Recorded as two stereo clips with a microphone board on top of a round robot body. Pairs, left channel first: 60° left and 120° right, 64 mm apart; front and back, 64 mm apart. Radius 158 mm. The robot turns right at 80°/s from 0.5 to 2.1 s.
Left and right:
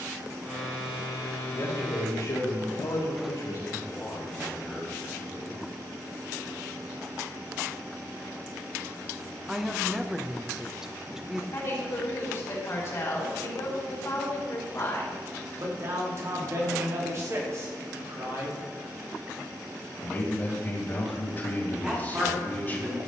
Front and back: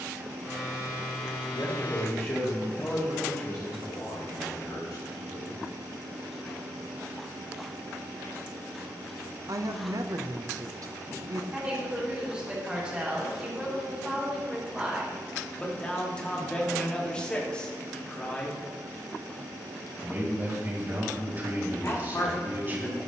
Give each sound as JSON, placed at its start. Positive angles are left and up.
{"t": 1.5, "sound": "a man speaking", "azimuth_deg": 10, "distance_m": 5.0}
{"t": 3.9, "sound": "a man speaking", "azimuth_deg": -10, "distance_m": 4.5}
{"t": 9.5, "sound": "a woman speaking", "azimuth_deg": 155, "distance_m": 1.1}
{"t": 11.5, "sound": "a woman speaking", "azimuth_deg": 105, "distance_m": 3.5}
{"t": 15.6, "sound": "a man speaking", "azimuth_deg": -75, "distance_m": 2.5}
{"t": 20.0, "sound": "a man speaking", "azimuth_deg": 120, "distance_m": 3.0}
{"t": 21.8, "sound": "a man speaking", "azimuth_deg": -45, "distance_m": 3.0}